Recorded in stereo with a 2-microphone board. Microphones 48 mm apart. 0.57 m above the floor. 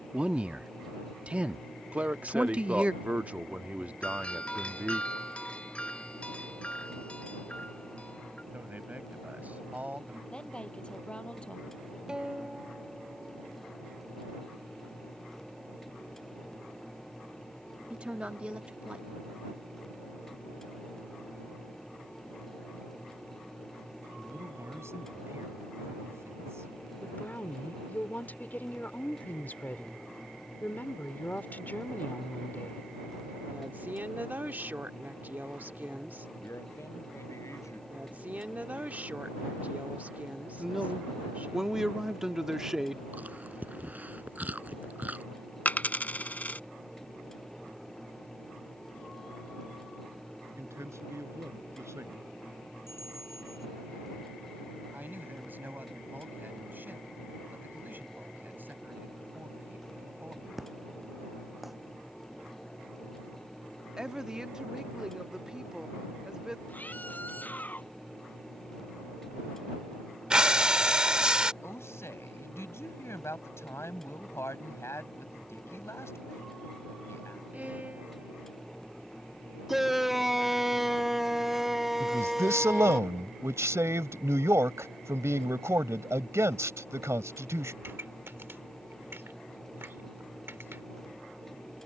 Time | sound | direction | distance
0.1 | a man speaking | 25° right (ahead or behind) | ?
1.9 | a man speaking | 30° right (ahead or behind) | ?
4.0 | a doorbell | 25° left (ahead or behind) | ?
8.5 | a man speaking | 30° right (ahead or behind) | ?
10.3 | a woman speaking | 20° left (ahead or behind) | ?
12.1 | a guitar | 15° right (ahead or behind) | ?
17.9 | a woman speaking | 25° right (ahead or behind) | ?
24.2 | a man speaking | 65° right (ahead or behind) | ?
27.0 | a woman speaking | 40° left (ahead or behind) | ?
33.5 | a woman speaking | 40° right (ahead or behind) | ?
36.4 | a man speaking | 85° left | ?
37.9 | a woman speaking | 35° right (ahead or behind) | ?
40.6 | a man speaking | 10° right (ahead or behind) | ?
43.1 | chewing | 35° right (ahead or behind) | ?
45.6 | a dropped coin | 35° left (ahead or behind) | ?
50.6 | a man speaking | 70° right (ahead or behind) | ?
52.9 | a bell | 65° left (ahead or behind) | ?
54.9 | a man speaking | 40° right (ahead or behind) | ?
60.6 | an explosion | 5° right (ahead or behind) | ?
64.0 | a woman speaking | 10° right (ahead or behind) | ?
66.7 | a scream | 35° left (ahead or behind) | ?
70.3 | breathing | 20° right (ahead or behind) | ?
71.6 | a woman speaking | 65° left (ahead or behind) | ?
77.5 | a violin | 35° right (ahead or behind) | ?
79.7 | a shout | 5° right (ahead or behind) | ?
82.0 | a man speaking | 70° right (ahead or behind) | ?
87.8 | a pop | 55° right (ahead or behind) | ?